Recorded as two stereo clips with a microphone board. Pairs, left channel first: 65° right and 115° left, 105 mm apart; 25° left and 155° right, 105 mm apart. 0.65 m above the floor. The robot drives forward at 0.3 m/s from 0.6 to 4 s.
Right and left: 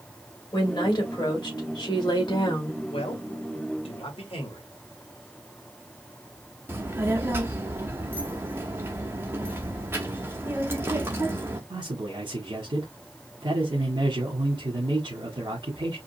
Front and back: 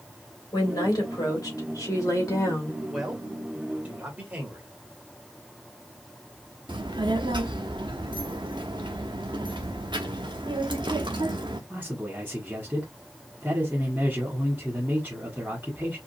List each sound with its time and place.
0.5 s a woman speaking: 25° right, 3 m; by 2.8 s 35° right, 2.5 m
2.9 s a man speaking: 70° right, 2.0 m; by 4.7 s 80° right, 1.9 m
6.7 s a child speaking: 175° left, 0.8 m
11.7 s a man speaking: 135° left, 1.6 m